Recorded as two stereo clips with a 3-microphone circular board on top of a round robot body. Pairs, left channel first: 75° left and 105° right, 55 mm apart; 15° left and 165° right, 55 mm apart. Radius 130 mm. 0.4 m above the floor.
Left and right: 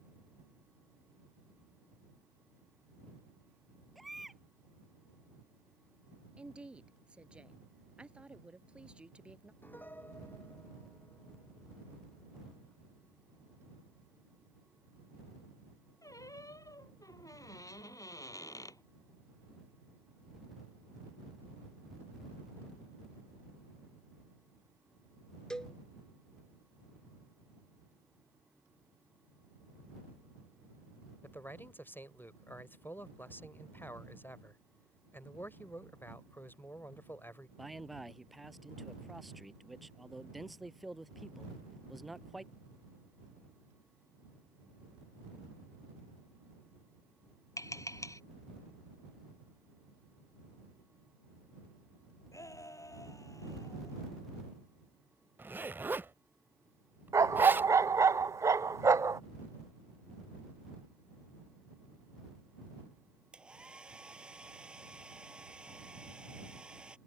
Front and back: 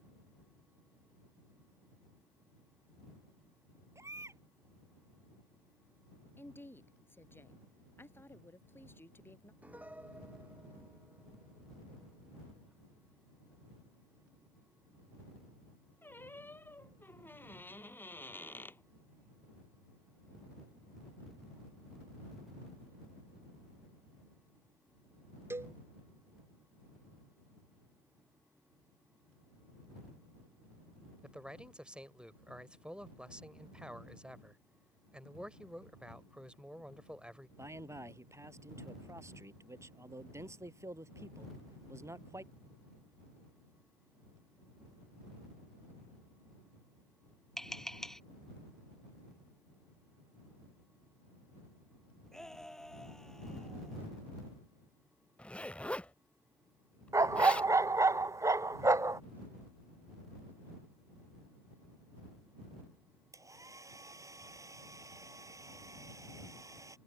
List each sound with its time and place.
4.0 s a baby crying: 165° left
6.4 s a woman speaking: 35° right
9.6 s a piano: 130° left
16.0 s a squeak: 65° left
25.5 s a cowbell: 155° left
31.2 s a man speaking: 125° left
37.6 s a man speaking: 165° left
47.6 s tapping: 95° left
52.3 s a shout: 95° left
55.4 s a zipper: 55° right
57.1 s a dog barking: 135° right
63.3 s a hair dryer: straight behind